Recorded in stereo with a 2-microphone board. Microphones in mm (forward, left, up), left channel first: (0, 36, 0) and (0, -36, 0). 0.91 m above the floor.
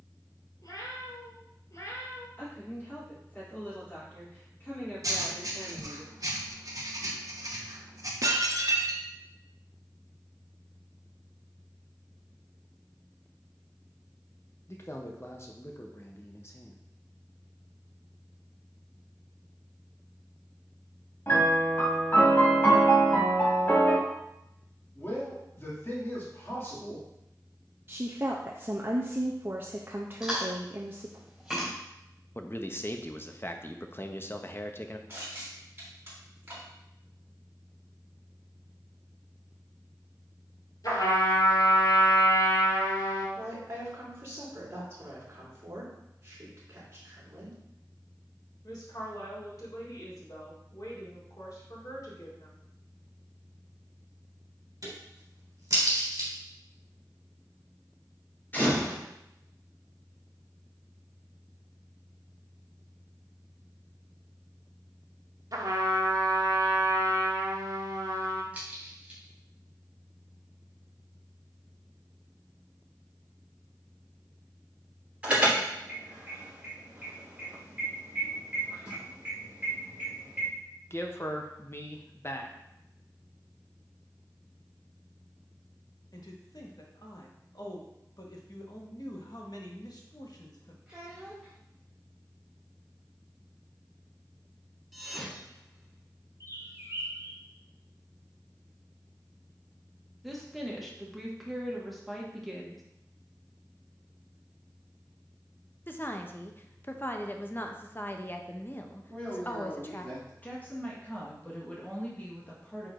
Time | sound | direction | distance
0.6 | a cat meowing | 60° left (ahead or behind) | 1.6 m
2.4 | a woman speaking | 30° left (ahead or behind) | 3.5 m
5.0 | writing | 55° right (ahead or behind) | 1.1 m
8.2 | dishes clattering | 50° right (ahead or behind) | 0.7 m
14.7 | a man speaking | 35° left (ahead or behind) | 0.7 m
21.3 | a piano | 30° left (ahead or behind) | 1.5 m
24.9 | a man speaking | 30° left (ahead or behind) | 2.5 m
27.9 | a woman speaking | 30° right (ahead or behind) | 0.6 m
30.2 | chewing | centre (ahead or behind) | 3 m
32.4 | a man speaking | 35° left (ahead or behind) | 0.6 m
35.1 | crushing | 35° right (ahead or behind) | 3.5 m
40.8 | a trumpet | 65° left (ahead or behind) | 3.5 m
43.4 | a woman speaking | 35° right (ahead or behind) | 3 m
48.6 | a woman speaking | 60° left (ahead or behind) | 2 m
54.8 | a crack | 60° right (ahead or behind) | 2.5 m
58.5 | a camera shutter | 30° left (ahead or behind) | 3.5 m
65.5 | a trumpet | 55° right (ahead or behind) | 1.0 m
68.5 | a crack | 20° right (ahead or behind) | 2.5 m
75.2 | an alarm | 20° right (ahead or behind) | 3.5 m
80.9 | a man speaking | 35° left (ahead or behind) | 0.7 m
86.1 | a man speaking | 60° left (ahead or behind) | 1.3 m
90.9 | a child speaking | 15° right (ahead or behind) | 1.4 m
94.9 | a thud | centre (ahead or behind) | 1.2 m
96.4 | a bird | 45° right (ahead or behind) | 1.1 m
100.2 | a woman speaking | centre (ahead or behind) | 1.5 m
105.9 | a woman speaking | 30° left (ahead or behind) | 0.6 m
109.1 | a man speaking | 15° left (ahead or behind) | 3 m
110.4 | a woman speaking | 20° left (ahead or behind) | 1.4 m